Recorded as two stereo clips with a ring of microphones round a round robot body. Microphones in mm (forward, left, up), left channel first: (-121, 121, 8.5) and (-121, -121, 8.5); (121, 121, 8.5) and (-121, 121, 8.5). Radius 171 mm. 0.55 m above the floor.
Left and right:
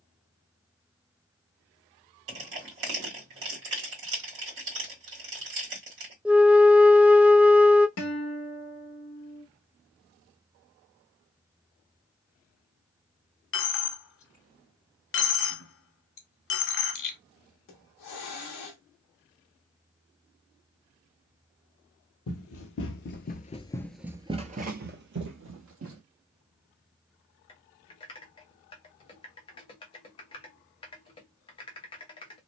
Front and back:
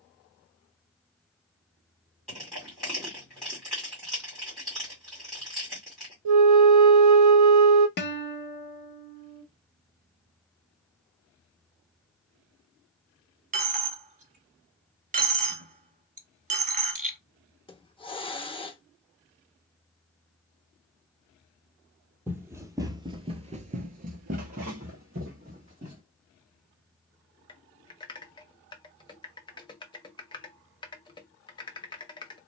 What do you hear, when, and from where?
2.3 s crushing: 90° right, 1.8 m
6.2 s a flute: 175° right, 0.7 m
8.0 s a guitar: 50° left, 0.6 m
13.5 s a dropped coin: 120° left, 1.1 m
17.7 s a hiss: 70° left, 0.9 m
22.3 s running footsteps: 100° left, 1.0 m; by 26.0 s 115° right, 1.3 m
27.5 s typing on a keyboard: 50° left, 0.6 m